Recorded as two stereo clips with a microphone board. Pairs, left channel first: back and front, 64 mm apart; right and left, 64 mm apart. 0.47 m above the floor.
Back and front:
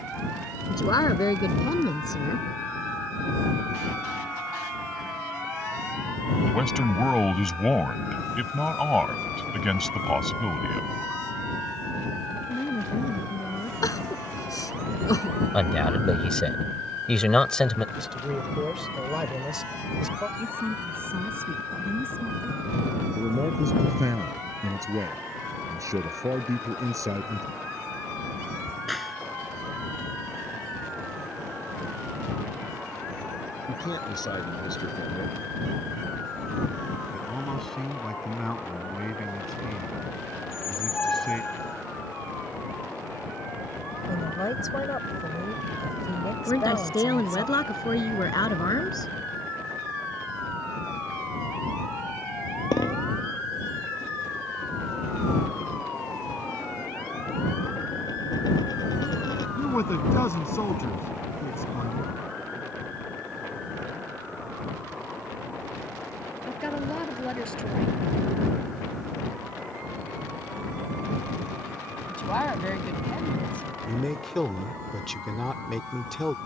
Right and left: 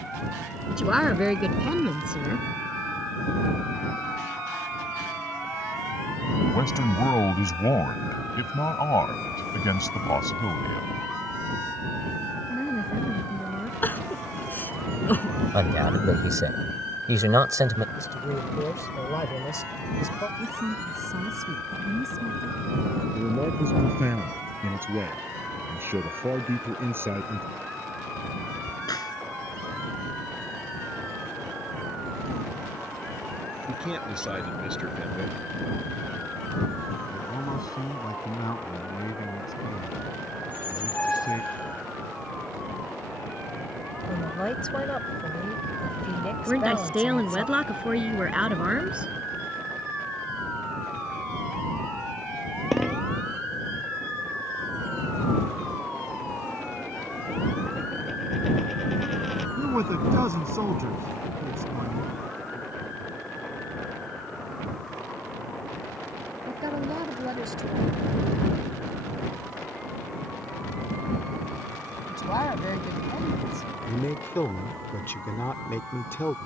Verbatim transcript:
But you are a very good penman, sir. The Western world is warned, if not armed, against the possibility of it. Can I understand anything, dear Lord? Undoubtedly, he said. These are not sentiments to reinforce the liveliness of his part. It's something so sweet. Can you smell it? The remark was profound in its way, and showed a far deeper insight into You can't decide him, Mister Fenwick. It almost seemed like the mountain waving its hand as if to say... When the lights went up for me, Phoenix Weren't I stale in wedlock before you were out of arms? You're with a dozen soldiers, he exclaimed. I've got a lot of letters to write. But you are a very good penman. You may kill me, but you cannot make me tell you.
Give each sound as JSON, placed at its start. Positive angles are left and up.
{"t": 0.7, "sound": "a woman speaking", "azimuth_deg": 170}
{"t": 6.5, "sound": "a man speaking", "azimuth_deg": -95}
{"t": 12.5, "sound": "a woman speaking", "azimuth_deg": -165}
{"t": 13.8, "sound": "crying", "azimuth_deg": -150}
{"t": 15.5, "sound": "a man speaking", "azimuth_deg": 100}
{"t": 17.9, "sound": "a man speaking", "azimuth_deg": -80}
{"t": 20.4, "sound": "a woman speaking", "azimuth_deg": 55}
{"t": 23.1, "sound": "a man speaking", "azimuth_deg": 35}
{"t": 28.6, "sound": "a crack", "azimuth_deg": -90}
{"t": 33.7, "sound": "a man speaking", "azimuth_deg": 170}
{"t": 37.1, "sound": "a man speaking", "azimuth_deg": -95}
{"t": 40.4, "sound": "a squeak", "azimuth_deg": -150}
{"t": 44.1, "sound": "a woman speaking", "azimuth_deg": -165}
{"t": 46.5, "sound": "a woman speaking", "azimuth_deg": 165}
{"t": 52.7, "sound": "a dropped coin", "azimuth_deg": 180}
{"t": 59.6, "sound": "a man speaking", "azimuth_deg": 135}
{"t": 66.5, "sound": "a woman speaking", "azimuth_deg": 105}
{"t": 72.1, "sound": "a woman speaking", "azimuth_deg": -110}
{"t": 73.8, "sound": "a man speaking", "azimuth_deg": -95}